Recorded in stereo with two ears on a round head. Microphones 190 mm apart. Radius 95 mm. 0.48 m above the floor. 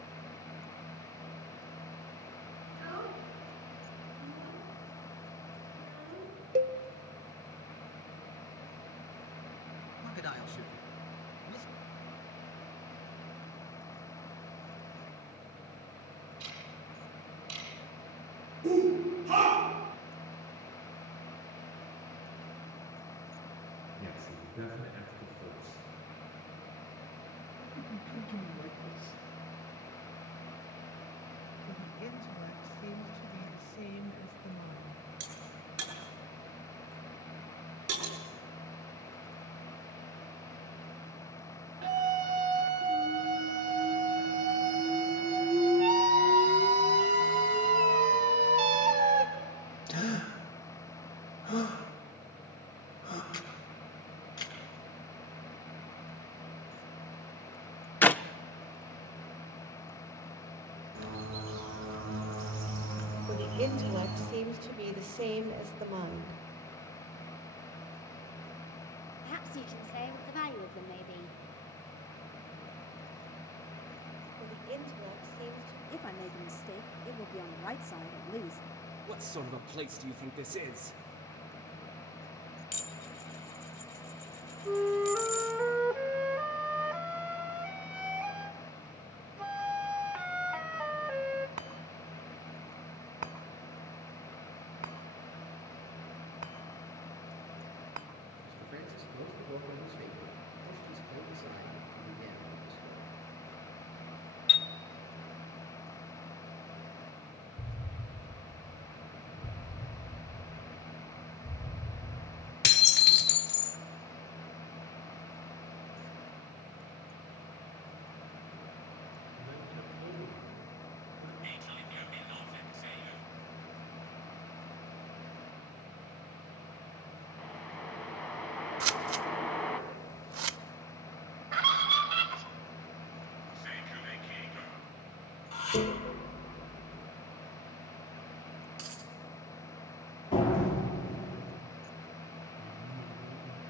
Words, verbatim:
Crocodile shooting. Miss Ooh, ha! Yes, it's a definite extra force. How could you come to me like this? For the intellect seems to be the same as the mind. For the intellect seems to be the same as the mind. Perhaps you can say what the value of them may be. For the intellect seems to... If I make a mistake, it will be on the right side at least. What sort of a place do you think this is? Sir Francis closed the book on his finger, pushed his plate aside, and began with his story.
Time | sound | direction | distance
2.7 | a child speaking | 75° right (ahead or behind) | 4.5 m
6.5 | a cowbell | 35° right (ahead or behind) | 1.0 m
10.0 | a man speaking | 70° left (ahead or behind) | 2.5 m
16.4 | ticking | 85° right | 8.5 m
18.6 | a shout | 35° right (ahead or behind) | 1.0 m
24.0 | a man speaking | 10° right (ahead or behind) | 6 m
27.6 | a man speaking | 5° left (ahead or behind) | 7 m
31.7 | a woman speaking | 55° left (ahead or behind) | 2.5 m
35.2 | a crack | 85° right | 8.5 m
41.8 | a scream | 35° right (ahead or behind) | 1.6 m
49.9 | a gasp | 25° left (ahead or behind) | 6 m
53.3 | a camera shutter | 20° left (ahead or behind) | 6 m
58.0 | a clap | 10° left (ahead or behind) | 0.6 m
61.0 | a bird | 70° right (ahead or behind) | 6.5 m
63.3 | a woman speaking | 25° right (ahead or behind) | 1.7 m
69.2 | a woman speaking | 40° left (ahead or behind) | 1.5 m
74.4 | a woman speaking | 25° right (ahead or behind) | 1.6 m
75.9 | a woman speaking | 15° left (ahead or behind) | 0.7 m
79.1 | a man speaking | 25° right (ahead or behind) | 1.4 m
82.7 | dishes clattering | 40° left (ahead or behind) | 1.7 m
84.7 | a flute | 5° right (ahead or behind) | 1.1 m
91.6 | a chime | 35° right (ahead or behind) | 1.7 m
98.4 | a man speaking | 55° right (ahead or behind) | 8.5 m
104.5 | a chime | 85° left | 0.6 m
107.6 | an explosion | 25° left (ahead or behind) | 0.8 m
112.6 | dishes clattering | 55° left (ahead or behind) | 1.0 m
119.4 | a man speaking | 80° right | 6.5 m
121.4 | whispering | 35° right (ahead or behind) | 2.5 m
127.4 | a whoosh | 5° left (ahead or behind) | 3 m
128.8 | scissors | 65° right (ahead or behind) | 0.6 m
131.5 | a scream | 55° right (ahead or behind) | 2.5 m
133.6 | whispering | centre (ahead or behind) | 7 m
135.5 | dishes clattering | 35° left (ahead or behind) | 1.2 m
138.7 | a dropped coin | 80° right | 2.5 m
140.3 | a door slam | 25° left (ahead or behind) | 7 m
142.6 | a man speaking | 50° right (ahead or behind) | 4.5 m